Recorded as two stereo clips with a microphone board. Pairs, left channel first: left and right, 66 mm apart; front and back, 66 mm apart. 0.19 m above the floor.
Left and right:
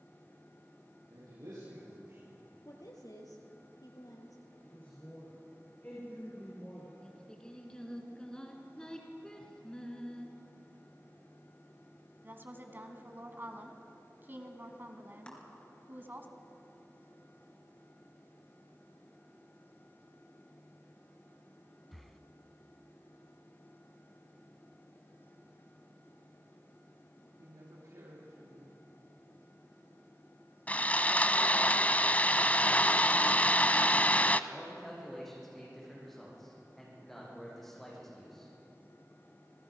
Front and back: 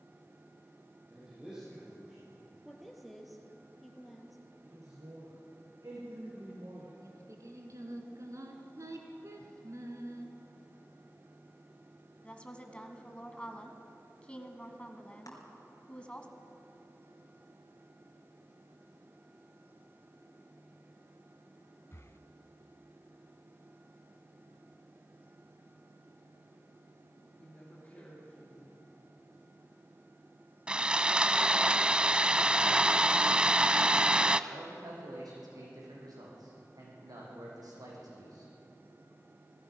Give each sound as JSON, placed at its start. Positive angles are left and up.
{"t": 1.1, "sound": "a man speaking", "azimuth_deg": -105, "distance_m": 8.0}
{"t": 2.6, "sound": "a woman speaking", "azimuth_deg": 90, "distance_m": 3.5}
{"t": 4.6, "sound": "a man speaking", "azimuth_deg": 150, "distance_m": 4.0}
{"t": 7.0, "sound": "singing", "azimuth_deg": 165, "distance_m": 2.0}
{"t": 12.2, "sound": "a woman speaking", "azimuth_deg": -60, "distance_m": 1.9}
{"t": 15.3, "sound": "a clap", "azimuth_deg": 20, "distance_m": 3.0}
{"t": 21.9, "sound": "breathing", "azimuth_deg": 0, "distance_m": 0.7}
{"t": 27.4, "sound": "a woman speaking", "azimuth_deg": -70, "distance_m": 7.5}
{"t": 30.7, "sound": "sawing", "azimuth_deg": 125, "distance_m": 0.5}
{"t": 34.5, "sound": "a man speaking", "azimuth_deg": 175, "distance_m": 8.0}